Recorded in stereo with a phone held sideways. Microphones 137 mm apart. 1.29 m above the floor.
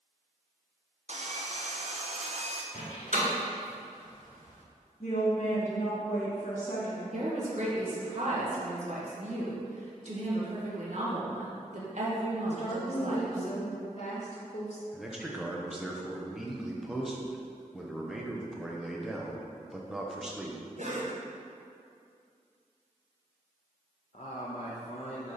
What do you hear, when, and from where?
1.1 s sawing: 55° right (ahead or behind), 0.6 m
2.7 s a door slam: 70° left (ahead or behind), 1.7 m
5.0 s a woman speaking: 65° left (ahead or behind), 1.1 m
7.1 s a woman speaking: 55° right (ahead or behind), 1.3 m
12.5 s a woman speaking: 55° left (ahead or behind), 1.4 m
14.9 s a man speaking: 5° right (ahead or behind), 0.9 m
20.8 s a cough: 65° right (ahead or behind), 1.1 m
24.1 s a man speaking: 50° left (ahead or behind), 0.8 m